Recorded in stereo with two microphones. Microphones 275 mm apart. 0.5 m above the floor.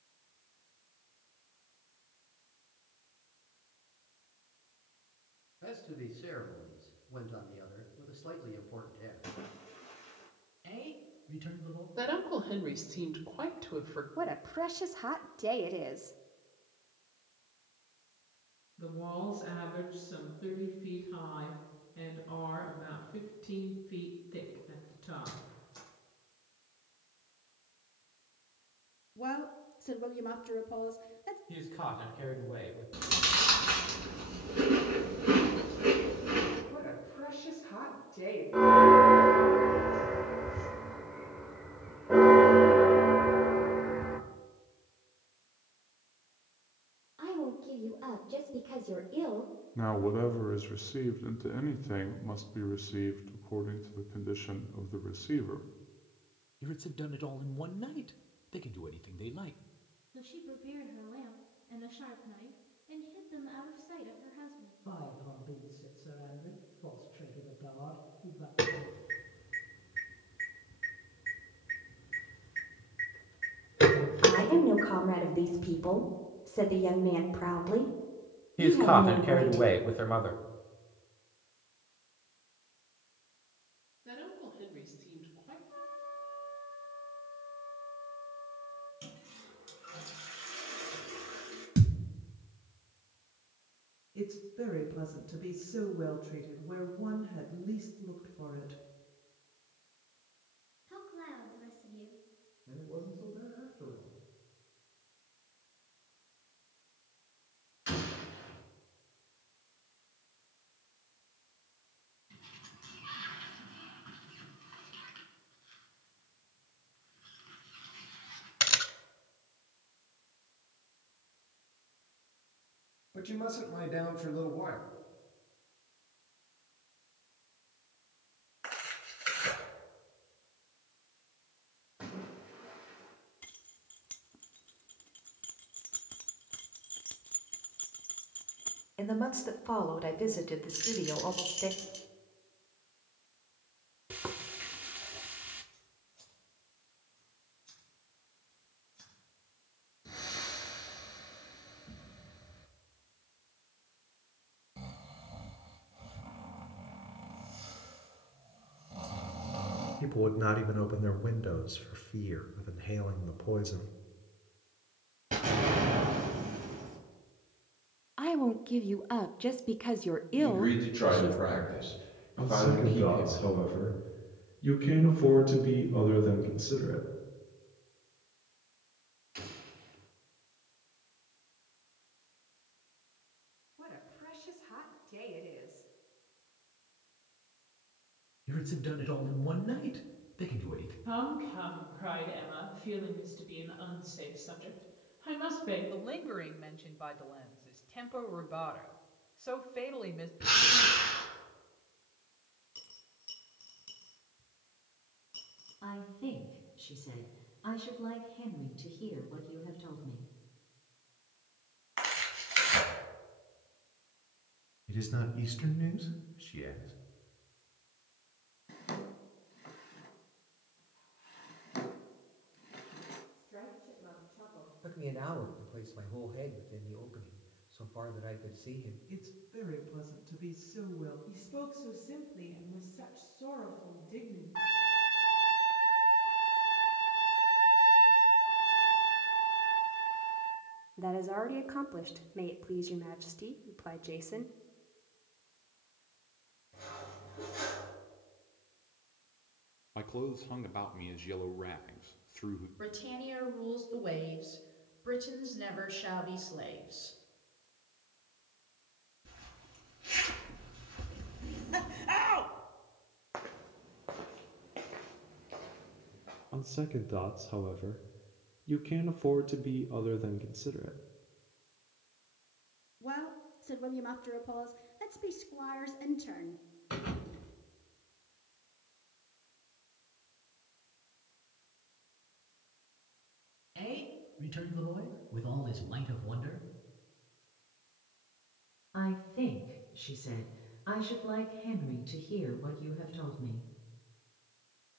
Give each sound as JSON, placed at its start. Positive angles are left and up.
{"t": 5.6, "sound": "a man speaking", "side_deg": 60, "distance_m": 2.5}
{"t": 9.2, "sound": "a splash", "side_deg": 25, "distance_m": 2.5}
{"t": 10.6, "sound": "a man speaking", "side_deg": -50, "distance_m": 3.0}
{"t": 12.0, "sound": "a woman speaking", "side_deg": -15, "distance_m": 2.0}
{"t": 14.2, "sound": "a woman speaking", "side_deg": -15, "distance_m": 0.7}
{"t": 18.8, "sound": "a woman speaking", "side_deg": 50, "distance_m": 6.5}
{"t": 25.2, "sound": "a squeak", "side_deg": 15, "distance_m": 7.0}
{"t": 29.2, "sound": "a woman speaking", "side_deg": 35, "distance_m": 1.2}
{"t": 31.5, "sound": "a man speaking", "side_deg": 25, "distance_m": 4.5}
{"t": 32.9, "sound": "chewing", "side_deg": -70, "distance_m": 4.0}
{"t": 36.7, "sound": "a woman speaking", "side_deg": 10, "distance_m": 7.5}
{"t": 38.5, "sound": "a bell", "side_deg": 0, "distance_m": 1.5}
{"t": 47.2, "sound": "a woman speaking", "side_deg": -15, "distance_m": 2.0}
{"t": 49.8, "sound": "a man speaking", "side_deg": 10, "distance_m": 1.3}
{"t": 56.6, "sound": "a man speaking", "side_deg": 20, "distance_m": 0.7}
{"t": 60.1, "sound": "a woman speaking", "side_deg": -45, "distance_m": 3.5}
{"t": 64.8, "sound": "a man speaking", "side_deg": 65, "distance_m": 5.0}
{"t": 68.6, "sound": "an alarm", "side_deg": 45, "distance_m": 1.5}
{"t": 74.2, "sound": "a woman speaking", "side_deg": 10, "distance_m": 2.0}
{"t": 78.6, "sound": "a man speaking", "side_deg": 5, "distance_m": 2.0}
{"t": 84.0, "sound": "a woman speaking", "side_deg": -35, "distance_m": 6.0}
{"t": 85.7, "sound": "a trumpet", "side_deg": 65, "distance_m": 2.5}
{"t": 89.0, "sound": "a toilet flushing", "side_deg": -70, "distance_m": 2.5}
{"t": 91.8, "sound": "a thud", "side_deg": -85, "distance_m": 0.9}
{"t": 94.2, "sound": "a woman speaking", "side_deg": -55, "distance_m": 2.5}
{"t": 100.9, "sound": "a woman speaking", "side_deg": 0, "distance_m": 8.0}
{"t": 102.7, "sound": "a man speaking", "side_deg": -15, "distance_m": 6.0}
{"t": 107.9, "sound": "an explosion", "side_deg": 45, "distance_m": 2.5}
{"t": 112.3, "sound": "a sliding door", "side_deg": -65, "distance_m": 3.5}
{"t": 118.6, "sound": "a camera shutter", "side_deg": 65, "distance_m": 0.7}
{"t": 123.1, "sound": "a man speaking", "side_deg": 35, "distance_m": 3.0}
{"t": 128.6, "sound": "tearing paper", "side_deg": -65, "distance_m": 4.0}
{"t": 132.0, "sound": "a splash", "side_deg": -5, "distance_m": 6.5}
{"t": 133.4, "sound": "keys jangling", "side_deg": 5, "distance_m": 0.5}
{"t": 139.0, "sound": "a woman speaking", "side_deg": 5, "distance_m": 1.8}
{"t": 140.7, "sound": "keys jangling", "side_deg": -55, "distance_m": 1.5}
{"t": 144.1, "sound": "frying", "side_deg": -5, "distance_m": 1.0}
{"t": 145.7, "sound": "scissors", "side_deg": 5, "distance_m": 9.0}
{"t": 150.1, "sound": "breathing", "side_deg": 15, "distance_m": 1.6}
{"t": 154.8, "sound": "snoring", "side_deg": -20, "distance_m": 1.0}
{"t": 160.0, "sound": "a man speaking", "side_deg": 55, "distance_m": 1.3}
{"t": 165.3, "sound": "an explosion", "side_deg": -30, "distance_m": 3.0}
{"t": 168.2, "sound": "a woman speaking", "side_deg": 5, "distance_m": 0.7}
{"t": 170.4, "sound": "a man speaking", "side_deg": 15, "distance_m": 8.5}
{"t": 172.4, "sound": "a man speaking", "side_deg": 45, "distance_m": 7.0}
{"t": 179.3, "sound": "an explosion", "side_deg": -35, "distance_m": 1.4}
{"t": 183.8, "sound": "a woman speaking", "side_deg": -75, "distance_m": 4.0}
{"t": 188.5, "sound": "a man speaking", "side_deg": 65, "distance_m": 1.8}
{"t": 191.1, "sound": "a woman speaking", "side_deg": -10, "distance_m": 9.0}
{"t": 195.9, "sound": "a woman speaking", "side_deg": 5, "distance_m": 1.8}
{"t": 200.4, "sound": "a drill", "side_deg": 35, "distance_m": 4.5}
{"t": 202.8, "sound": "a dropped coin", "side_deg": 85, "distance_m": 2.5}
{"t": 205.8, "sound": "a woman speaking", "side_deg": 20, "distance_m": 3.5}
{"t": 212.0, "sound": "tearing paper", "side_deg": -50, "distance_m": 2.5}
{"t": 214.9, "sound": "a man speaking", "side_deg": 55, "distance_m": 2.5}
{"t": 218.7, "sound": "a drawer", "side_deg": 40, "distance_m": 1.1}
{"t": 223.3, "sound": "a woman speaking", "side_deg": 40, "distance_m": 9.0}
{"t": 224.8, "sound": "a man speaking", "side_deg": -20, "distance_m": 2.0}
{"t": 229.1, "sound": "a woman speaking", "side_deg": -60, "distance_m": 4.0}
{"t": 231.3, "sound": "a woman speaking", "side_deg": 40, "distance_m": 8.0}
{"t": 234.6, "sound": "a trumpet", "side_deg": -55, "distance_m": 1.8}
{"t": 241.0, "sound": "a woman speaking", "side_deg": -10, "distance_m": 1.2}
{"t": 246.7, "sound": "cutlery clinking", "side_deg": 35, "distance_m": 4.5}
{"t": 249.9, "sound": "a man speaking", "side_deg": 35, "distance_m": 0.8}
{"t": 252.8, "sound": "a woman speaking", "side_deg": -50, "distance_m": 2.5}
{"t": 259.2, "sound": "a zipper", "side_deg": -65, "distance_m": 4.5}
{"t": 261.4, "sound": "laughter", "side_deg": -35, "distance_m": 1.1}
{"t": 263.3, "sound": "footsteps", "side_deg": -10, "distance_m": 2.0}
{"t": 266.5, "sound": "a man speaking", "side_deg": -25, "distance_m": 0.7}
{"t": 273.0, "sound": "a woman speaking", "side_deg": 40, "distance_m": 1.0}
{"t": 276.9, "sound": "a thud", "side_deg": 55, "distance_m": 1.3}
{"t": 283.8, "sound": "a man speaking", "side_deg": -55, "distance_m": 3.5}
{"t": 288.9, "sound": "a woman speaking", "side_deg": 60, "distance_m": 2.0}